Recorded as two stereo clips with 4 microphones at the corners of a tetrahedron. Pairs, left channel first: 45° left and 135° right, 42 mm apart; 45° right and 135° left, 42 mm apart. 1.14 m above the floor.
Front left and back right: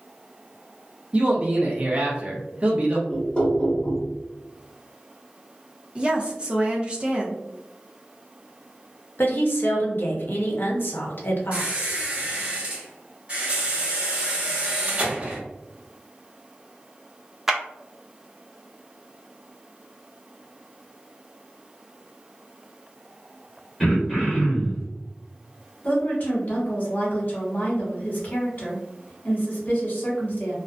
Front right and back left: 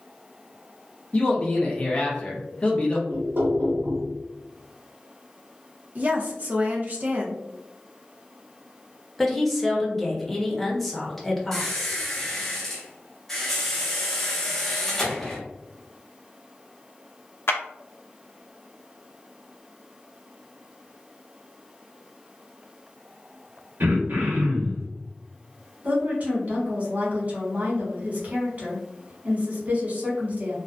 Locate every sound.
1.1 s a man speaking: 85° right, 0.6 m
3.1 s knocking: 115° left, 1.1 m
6.0 s a woman speaking: 170° left, 0.6 m
9.2 s a woman speaking: 40° left, 0.7 m
11.5 s a squeak: 120° right, 0.8 m
17.5 s a clap: 50° right, 0.5 m
23.8 s throat clearing: 130° left, 1.1 m
25.8 s a woman speaking: 90° left, 1.3 m